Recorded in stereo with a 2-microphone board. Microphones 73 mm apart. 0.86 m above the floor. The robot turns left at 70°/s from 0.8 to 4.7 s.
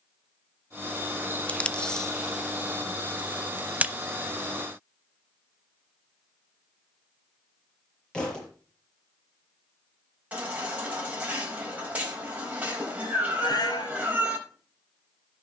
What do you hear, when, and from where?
1.5 s tape being pulled: 20° left (ahead or behind), 0.6 m; by 4.0 s 20° right (ahead or behind), 0.6 m
8.1 s a thud: 10° left (ahead or behind), 7 m
10.3 s a baby crying: 20° right (ahead or behind), 4 m
13.4 s a cat meowing: 80° left, 1.8 m